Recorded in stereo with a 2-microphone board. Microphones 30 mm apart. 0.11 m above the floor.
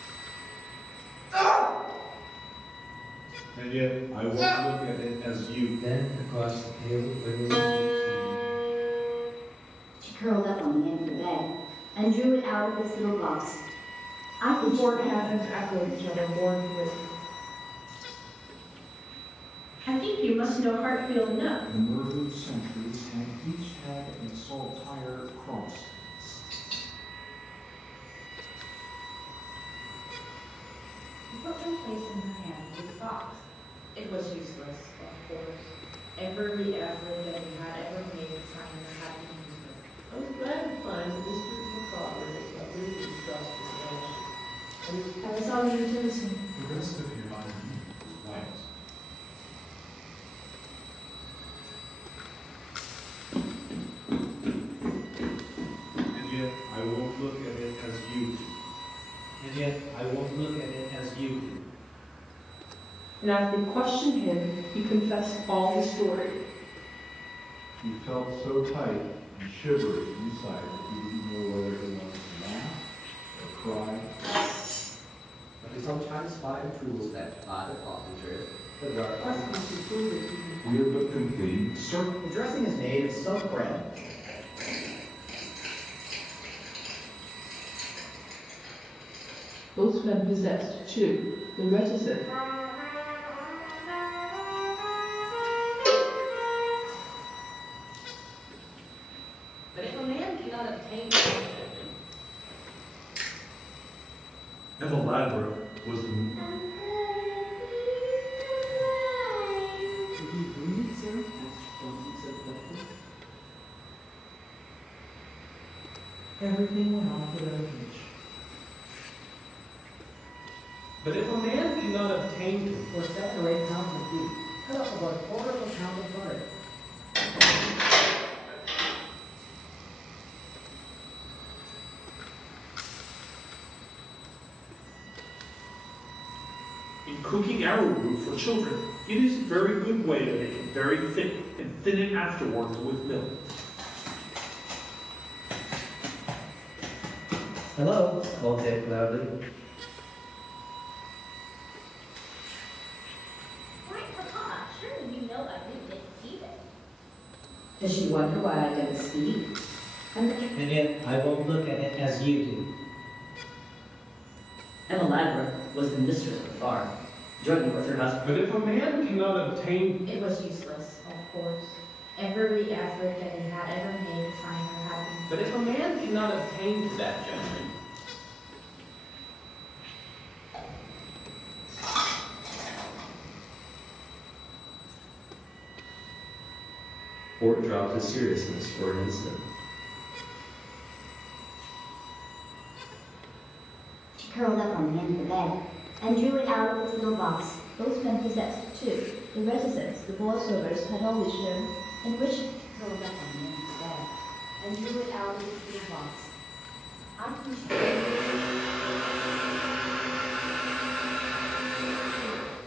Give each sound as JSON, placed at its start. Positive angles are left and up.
{"t": 1.3, "sound": "a shout", "side_deg": -25, "distance_m": 1.8}
{"t": 3.5, "sound": "a man speaking", "side_deg": 15, "distance_m": 1.2}
{"t": 5.8, "sound": "a man speaking", "side_deg": 5, "distance_m": 1.9}
{"t": 7.5, "sound": "a piano", "side_deg": 0, "distance_m": 0.9}
{"t": 10.0, "sound": "a woman speaking", "side_deg": 30, "distance_m": 1.2}
{"t": 14.6, "sound": "a woman speaking", "side_deg": 15, "distance_m": 1.2}
{"t": 19.9, "sound": "a woman speaking", "side_deg": -15, "distance_m": 1.7}
{"t": 21.7, "sound": "a man speaking", "side_deg": -10, "distance_m": 1.8}
{"t": 26.5, "sound": "a dropped coin", "side_deg": -15, "distance_m": 1.7}
{"t": 31.3, "sound": "a woman speaking", "side_deg": 15, "distance_m": 1.8}
{"t": 34.0, "sound": "a woman speaking", "side_deg": 10, "distance_m": 1.3}
{"t": 40.1, "sound": "a woman speaking", "side_deg": 10, "distance_m": 1.2}
{"t": 45.2, "sound": "a woman speaking", "side_deg": -10, "distance_m": 1.7}
{"t": 46.6, "sound": "a man speaking", "side_deg": -10, "distance_m": 1.6}
{"t": 53.3, "sound": "footsteps", "side_deg": -5, "distance_m": 0.7}
{"t": 56.1, "sound": "a man speaking", "side_deg": 10, "distance_m": 1.0}
{"t": 59.4, "sound": "a man speaking", "side_deg": 40, "distance_m": 1.6}
{"t": 63.2, "sound": "a woman speaking", "side_deg": 25, "distance_m": 1.3}
{"t": 67.8, "sound": "a man speaking", "side_deg": 20, "distance_m": 1.4}
{"t": 74.2, "sound": "keys jangling", "side_deg": 20, "distance_m": 0.9}
{"t": 75.6, "sound": "a man speaking", "side_deg": -20, "distance_m": 1.9}
{"t": 79.2, "sound": "a woman speaking", "side_deg": 0, "distance_m": 1.3}
{"t": 80.6, "sound": "a man speaking", "side_deg": 20, "distance_m": 1.3}
{"t": 82.2, "sound": "a man speaking", "side_deg": 10, "distance_m": 1.3}
{"t": 84.0, "sound": "crushing", "side_deg": -5, "distance_m": 1.4}
{"t": 89.8, "sound": "a woman speaking", "side_deg": 0, "distance_m": 1.9}
{"t": 92.3, "sound": "a trumpet", "side_deg": 10, "distance_m": 1.9}
{"t": 95.8, "sound": "a cowbell", "side_deg": 45, "distance_m": 1.3}
{"t": 99.7, "sound": "a man speaking", "side_deg": 5, "distance_m": 1.2}
{"t": 101.1, "sound": "tape being pulled", "side_deg": -25, "distance_m": 0.5}
{"t": 103.2, "sound": "chewing", "side_deg": -35, "distance_m": 0.5}
{"t": 104.8, "sound": "a man speaking", "side_deg": -10, "distance_m": 1.8}
{"t": 106.3, "sound": "singing", "side_deg": -5, "distance_m": 1.6}
{"t": 110.2, "sound": "a man speaking", "side_deg": 25, "distance_m": 1.7}
{"t": 116.4, "sound": "a woman speaking", "side_deg": -25, "distance_m": 1.1}
{"t": 121.0, "sound": "a man speaking", "side_deg": -20, "distance_m": 1.6}
{"t": 122.9, "sound": "a man speaking", "side_deg": 10, "distance_m": 1.6}
{"t": 127.2, "sound": "a door slam", "side_deg": 25, "distance_m": 1.4}
{"t": 137.1, "sound": "a man speaking", "side_deg": 25, "distance_m": 1.4}
{"t": 143.5, "sound": "running footsteps", "side_deg": -10, "distance_m": 1.1}
{"t": 147.8, "sound": "a man speaking", "side_deg": 35, "distance_m": 1.6}
{"t": 153.9, "sound": "a woman speaking", "side_deg": -20, "distance_m": 1.1}
{"t": 157.8, "sound": "a woman speaking", "side_deg": 35, "distance_m": 1.2}
{"t": 160.6, "sound": "a man speaking", "side_deg": 30, "distance_m": 1.8}
{"t": 164.9, "sound": "a man speaking", "side_deg": 5, "distance_m": 1.3}
{"t": 168.2, "sound": "a man speaking", "side_deg": 0, "distance_m": 1.4}
{"t": 170.1, "sound": "a woman speaking", "side_deg": 0, "distance_m": 1.1}
{"t": 175.3, "sound": "a man speaking", "side_deg": 5, "distance_m": 1.1}
{"t": 177.3, "sound": "a whoosh", "side_deg": 10, "distance_m": 1.5}
{"t": 180.5, "sound": "a dropped coin", "side_deg": -5, "distance_m": 1.5}
{"t": 187.4, "sound": "a man speaking", "side_deg": 5, "distance_m": 1.6}
{"t": 194.2, "sound": "a woman speaking", "side_deg": 15, "distance_m": 1.1}
{"t": 197.8, "sound": "a woman speaking", "side_deg": -30, "distance_m": 1.4}
{"t": 202.6, "sound": "a woman speaking", "side_deg": 20, "distance_m": 1.7}
{"t": 207.7, "sound": "a blender", "side_deg": -5, "distance_m": 0.9}